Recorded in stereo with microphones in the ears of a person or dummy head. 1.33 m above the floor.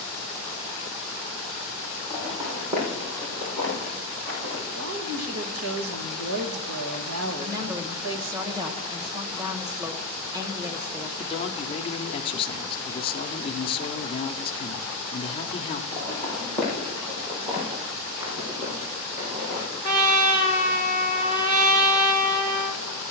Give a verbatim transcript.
Maybe we should have chosen words for a vowel. Remembering phrase started up and shrunk down the slope, angry at itself. The dog be regularly exercised. It will seldom even soil around its kennel. And the healthy hound.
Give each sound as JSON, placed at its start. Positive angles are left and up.
{"t": 2.1, "sound": "footsteps", "side_deg": -40, "distance_m": 5.0}
{"t": 4.8, "sound": "a woman speaking", "side_deg": -80, "distance_m": 1.3}
{"t": 7.4, "sound": "a woman speaking", "side_deg": -15, "distance_m": 1.1}
{"t": 11.2, "sound": "a man speaking", "side_deg": 25, "distance_m": 0.7}
{"t": 15.9, "sound": "footsteps", "side_deg": -35, "distance_m": 2.5}
{"t": 19.8, "sound": "a trumpet", "side_deg": -50, "distance_m": 1.4}